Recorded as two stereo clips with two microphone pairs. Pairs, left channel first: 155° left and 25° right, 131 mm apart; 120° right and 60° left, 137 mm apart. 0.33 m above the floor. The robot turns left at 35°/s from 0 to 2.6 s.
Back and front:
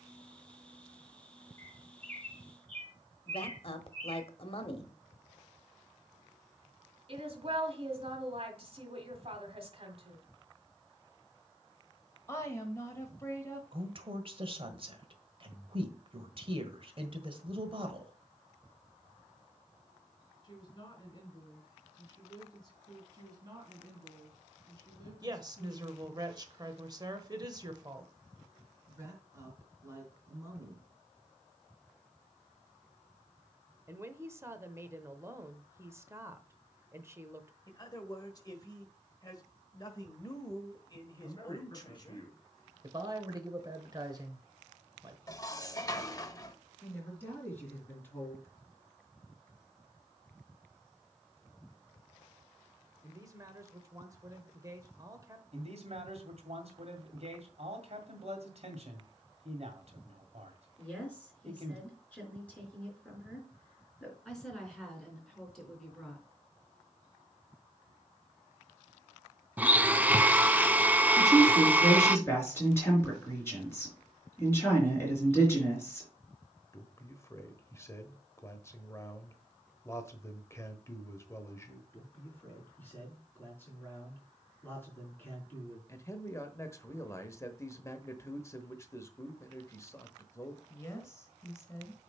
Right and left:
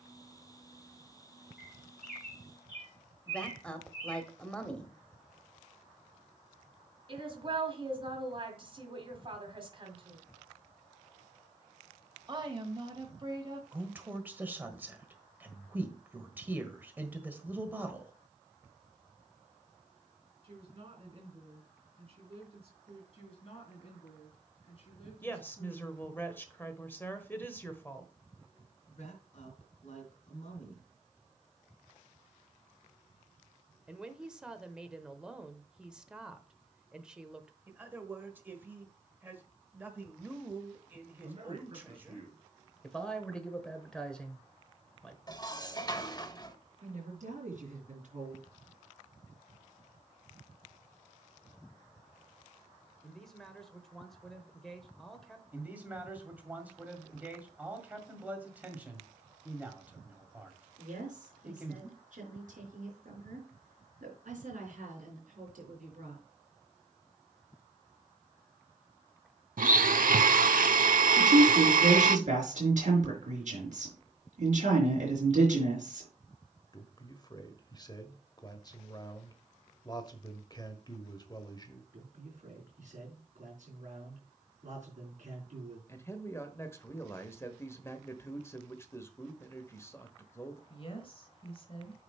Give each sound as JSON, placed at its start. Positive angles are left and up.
{"t": 1.6, "sound": "a bird", "azimuth_deg": -25, "distance_m": 2.5}
{"t": 3.3, "sound": "a woman speaking", "azimuth_deg": 160, "distance_m": 1.2}
{"t": 7.1, "sound": "a woman speaking", "azimuth_deg": 15, "distance_m": 1.8}
{"t": 12.3, "sound": "a woman speaking", "azimuth_deg": 100, "distance_m": 1.9}
{"t": 13.7, "sound": "a woman speaking", "azimuth_deg": -10, "distance_m": 1.5}
{"t": 20.4, "sound": "a woman speaking", "azimuth_deg": 100, "distance_m": 3.0}
{"t": 23.1, "sound": "a woman speaking", "azimuth_deg": -80, "distance_m": 3.0}
{"t": 25.2, "sound": "a woman speaking", "azimuth_deg": -55, "distance_m": 1.1}
{"t": 28.9, "sound": "a woman speaking", "azimuth_deg": -90, "distance_m": 3.5}
{"t": 33.9, "sound": "a woman speaking", "azimuth_deg": -10, "distance_m": 0.9}
{"t": 37.7, "sound": "a man speaking", "azimuth_deg": 125, "distance_m": 1.3}
{"t": 41.2, "sound": "a man speaking", "azimuth_deg": 100, "distance_m": 4.5}
{"t": 42.8, "sound": "a man speaking", "azimuth_deg": -40, "distance_m": 1.5}
{"t": 45.3, "sound": "dishes clattering", "azimuth_deg": -160, "distance_m": 0.7}
{"t": 46.8, "sound": "a woman speaking", "azimuth_deg": 80, "distance_m": 4.0}
{"t": 53.0, "sound": "a man speaking", "azimuth_deg": -35, "distance_m": 1.1}
{"t": 55.5, "sound": "a man speaking", "azimuth_deg": -15, "distance_m": 1.9}
{"t": 60.8, "sound": "a woman speaking", "azimuth_deg": 75, "distance_m": 5.0}
{"t": 64.2, "sound": "a woman speaking", "azimuth_deg": 70, "distance_m": 4.0}
{"t": 69.6, "sound": "a blender", "azimuth_deg": 55, "distance_m": 0.5}
{"t": 71.2, "sound": "a woman speaking", "azimuth_deg": 85, "distance_m": 5.0}
{"t": 76.7, "sound": "a man speaking", "azimuth_deg": -155, "distance_m": 1.2}
{"t": 81.9, "sound": "a man speaking", "azimuth_deg": 80, "distance_m": 4.5}
{"t": 85.9, "sound": "a man speaking", "azimuth_deg": -170, "distance_m": 0.9}
{"t": 90.7, "sound": "a woman speaking", "azimuth_deg": -145, "distance_m": 1.8}